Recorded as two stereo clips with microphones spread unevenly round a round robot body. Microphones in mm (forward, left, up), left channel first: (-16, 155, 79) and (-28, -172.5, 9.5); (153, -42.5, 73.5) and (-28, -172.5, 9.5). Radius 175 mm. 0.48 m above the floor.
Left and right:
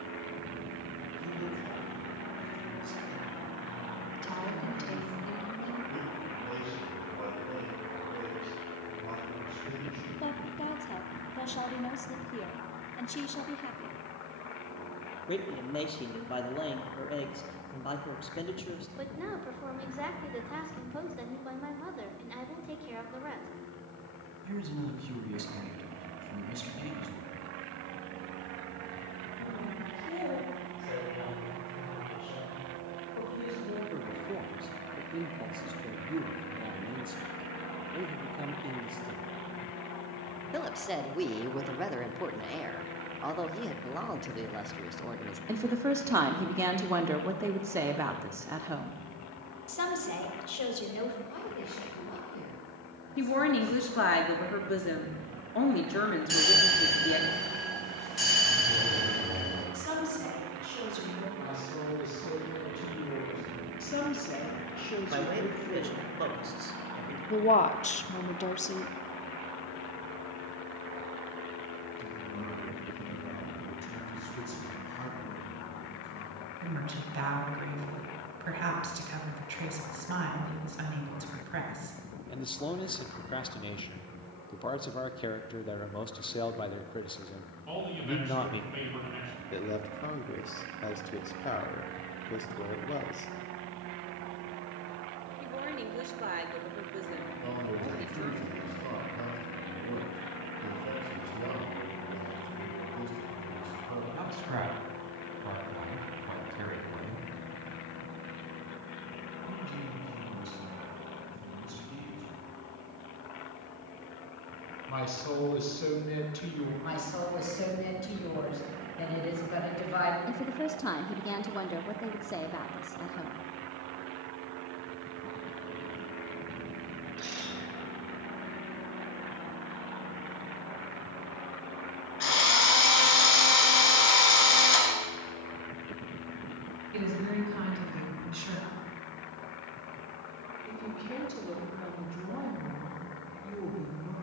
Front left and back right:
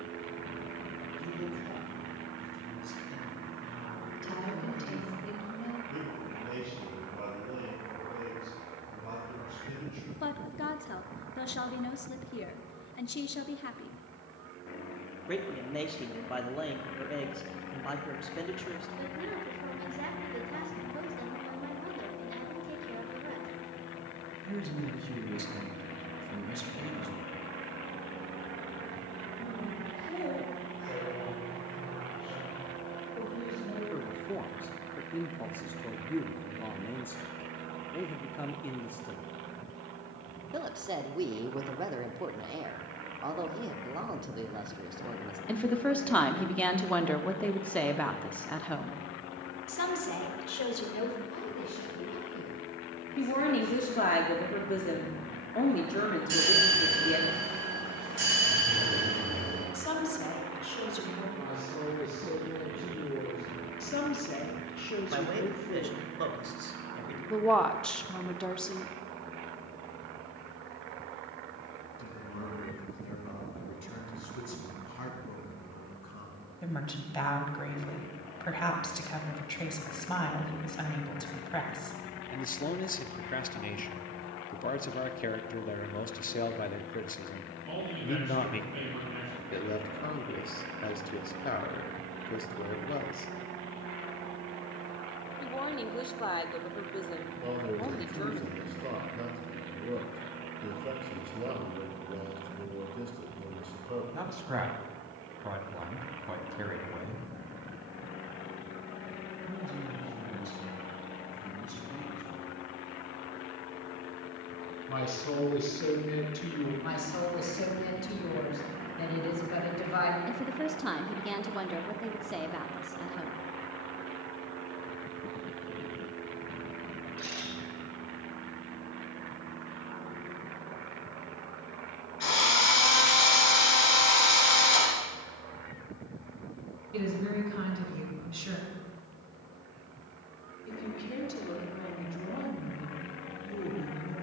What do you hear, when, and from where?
1.2 s a man speaking: 125° right, 6 m; by 5.2 s 165° left, 3.5 m
4.2 s a woman speaking: 100° left, 1.7 m
5.9 s a man speaking: 150° right, 5.5 m
10.2 s a woman speaking: 15° left, 0.9 m
15.3 s a man speaking: 165° left, 0.9 m
19.0 s a woman speaking: 170° right, 1.9 m
24.4 s a man speaking: 115° right, 3 m
29.4 s a man speaking: 115° left, 3 m
33.9 s a man speaking: 70° right, 0.7 m
40.5 s a woman speaking: 165° right, 0.9 m
45.5 s a woman speaking: 85° right, 1.1 m
49.7 s a woman speaking: 45° left, 1.8 m
51.3 s a woman speaking: 55° left, 2 m
53.2 s a woman speaking: 80° left, 1.1 m
56.3 s a bell: straight behind, 3.5 m
59.7 s a woman speaking: 30° right, 4 m
61.4 s a woman speaking: 125° left, 7.5 m
63.8 s a woman speaking: 35° left, 1.1 m
65.1 s a man speaking: 145° right, 1.9 m
67.3 s a woman speaking: 155° left, 0.7 m
72.0 s a man speaking: 35° left, 3.5 m
76.6 s a woman speaking: 40° right, 3 m
82.3 s a man speaking: 5° left, 0.7 m
87.7 s a man speaking: 175° right, 5.5 m
89.5 s a man speaking: 25° left, 0.7 m
95.4 s a woman speaking: 45° right, 1.1 m
97.4 s a man speaking: 90° right, 2.5 m
104.1 s a man speaking: 75° right, 3 m
109.5 s a man speaking: 80° right, 4 m
114.9 s a woman speaking: 45° left, 2.5 m
116.8 s a woman speaking: 30° left, 3 m
120.3 s a woman speaking: 175° right, 0.7 m
127.2 s a camera shutter: 95° right, 5.5 m
132.2 s a drill: 70° left, 3.5 m
136.9 s a woman speaking: 120° right, 4.5 m
140.7 s a woman speaking: straight ahead, 4.5 m